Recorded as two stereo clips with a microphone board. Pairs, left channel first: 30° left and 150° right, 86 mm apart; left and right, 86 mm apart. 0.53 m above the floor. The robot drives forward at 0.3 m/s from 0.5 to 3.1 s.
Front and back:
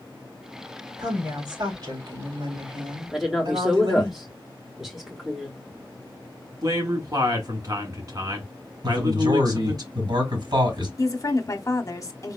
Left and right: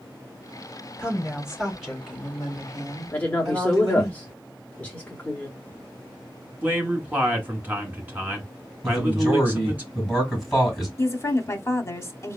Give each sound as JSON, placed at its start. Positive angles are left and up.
{"t": 1.0, "sound": "a woman speaking", "azimuth_deg": -175, "distance_m": 2.5}
{"t": 3.1, "sound": "a woman speaking", "azimuth_deg": 130, "distance_m": 0.9}
{"t": 6.6, "sound": "a man speaking", "azimuth_deg": -150, "distance_m": 1.5}
{"t": 8.8, "sound": "a man speaking", "azimuth_deg": 180, "distance_m": 3.5}
{"t": 11.0, "sound": "a woman speaking", "azimuth_deg": 50, "distance_m": 0.9}